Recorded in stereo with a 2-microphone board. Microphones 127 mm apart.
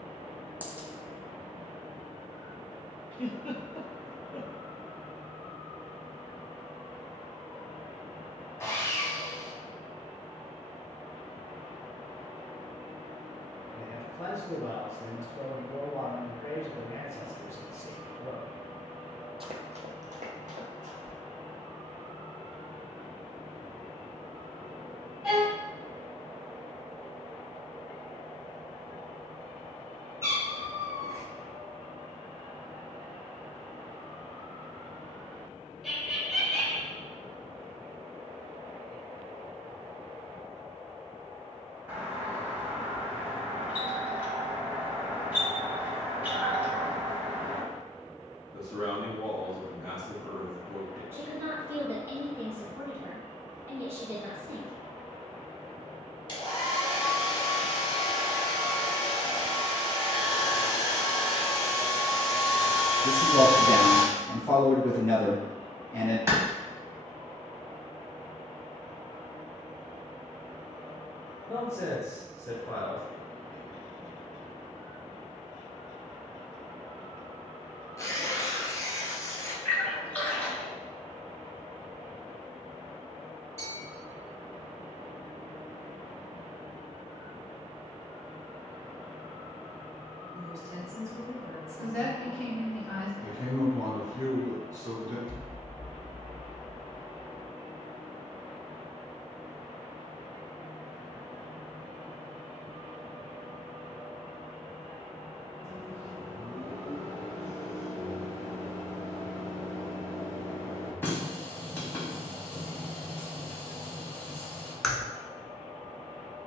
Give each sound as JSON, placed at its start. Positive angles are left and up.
{"t": 0.6, "sound": "a dropped coin", "side_deg": -15, "distance_m": 0.5}
{"t": 3.1, "sound": "a giggle", "side_deg": 10, "distance_m": 0.9}
{"t": 8.6, "sound": "sawing", "side_deg": 20, "distance_m": 0.8}
{"t": 13.7, "sound": "a man speaking", "side_deg": 25, "distance_m": 1.3}
{"t": 19.4, "sound": "running footsteps", "side_deg": -45, "distance_m": 0.5}
{"t": 21.0, "sound": "a whoosh", "side_deg": 25, "distance_m": 1.1}
{"t": 25.2, "sound": "a violin", "side_deg": -5, "distance_m": 1.9}
{"t": 30.2, "sound": "a cat meowing", "side_deg": -25, "distance_m": 0.9}
{"t": 35.8, "sound": "laughter", "side_deg": 0, "distance_m": 1.2}
{"t": 41.9, "sound": "a doorbell", "side_deg": -15, "distance_m": 1.4}
{"t": 48.5, "sound": "a man speaking", "side_deg": -20, "distance_m": 1.7}
{"t": 51.1, "sound": "a woman speaking", "side_deg": -20, "distance_m": 1.0}
{"t": 56.3, "sound": "a hair dryer", "side_deg": 40, "distance_m": 0.9}
{"t": 63.0, "sound": "a man speaking", "side_deg": 25, "distance_m": 1.3}
{"t": 66.3, "sound": "a clap", "side_deg": -20, "distance_m": 1.1}
{"t": 71.4, "sound": "a man speaking", "side_deg": 25, "distance_m": 1.3}
{"t": 78.0, "sound": "tearing paper", "side_deg": 25, "distance_m": 0.7}
{"t": 79.7, "sound": "a splash", "side_deg": 10, "distance_m": 1.5}
{"t": 83.6, "sound": "a bell", "side_deg": 20, "distance_m": 1.6}
{"t": 90.3, "sound": "a woman speaking", "side_deg": -25, "distance_m": 1.8}
{"t": 91.8, "sound": "a woman speaking", "side_deg": 5, "distance_m": 1.3}
{"t": 93.2, "sound": "a man speaking", "side_deg": -30, "distance_m": 1.6}
{"t": 95.3, "sound": "an explosion", "side_deg": 35, "distance_m": 0.6}
{"t": 105.6, "sound": "a microwave", "side_deg": 25, "distance_m": 1.1}
{"t": 111.0, "sound": "a running tap", "side_deg": 15, "distance_m": 0.9}
{"t": 114.8, "sound": "a crack", "side_deg": 5, "distance_m": 0.6}